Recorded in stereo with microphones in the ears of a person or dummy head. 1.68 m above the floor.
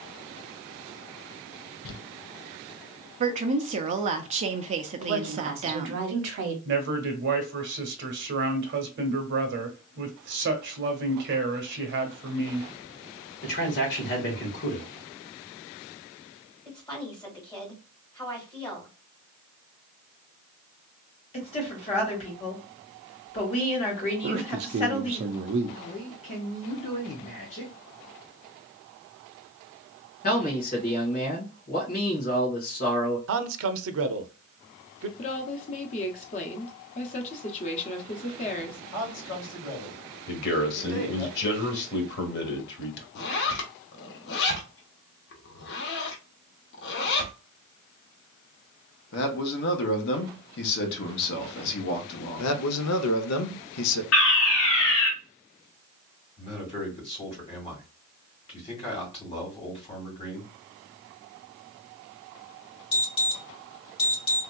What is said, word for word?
Bertram and Cyril laughed shamefacedly and Once sat master down. driving trade. Never did wife or sister surround husband or brother with such loving care as she had for me. The transaction had been concluded. It's funny, said the kid, how I feel. It's different for other people, but we in our green youth have settled the... Molly, can you do any magic? Tell me, said the young man, what means all this sorrow? Hans comes to Gretel. Good. But all this may be explained by such a situation of his affairs. Hans comes to Gretel. And Garrison was generously permitted to return. That was another of them, he said to himself as he walked along. That was another of them, he said. I'm not a very good soldier, am I? Do you think I ought to love old Farmer Green?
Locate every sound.
1.9 s crumpling: 50° left (ahead or behind), 0.6 m
3.2 s a woman speaking: 35° right (ahead or behind), 0.5 m
5.0 s a woman speaking: 60° right (ahead or behind), 1.1 m
6.7 s a man speaking: 55° right (ahead or behind), 1.1 m
13.4 s a man speaking: 60° left (ahead or behind), 1.8 m
16.6 s a woman speaking: 20° left (ahead or behind), 2 m
21.3 s a woman speaking: 35° left (ahead or behind), 1.9 m
24.2 s a man speaking: 35° right (ahead or behind), 0.5 m
25.8 s a man speaking: 35° left (ahead or behind), 0.8 m
30.2 s a man speaking: 40° left (ahead or behind), 1.7 m
33.3 s a man speaking: 75° right (ahead or behind), 0.6 m
35.2 s a woman speaking: 35° left (ahead or behind), 0.9 m
38.9 s a man speaking: 60° left (ahead or behind), 1.9 m
40.3 s a man speaking: 60° left (ahead or behind), 1.2 m
43.1 s a zipper: 60° left (ahead or behind), 0.8 m
49.1 s a man speaking: 60° left (ahead or behind), 1.0 m
52.4 s a man speaking: 85° left, 0.7 m
54.1 s a fire alarm: 65° left (ahead or behind), 1.1 m
56.4 s a man speaking: 30° left (ahead or behind), 2 m
62.9 s an alarm: 30° left (ahead or behind), 2.5 m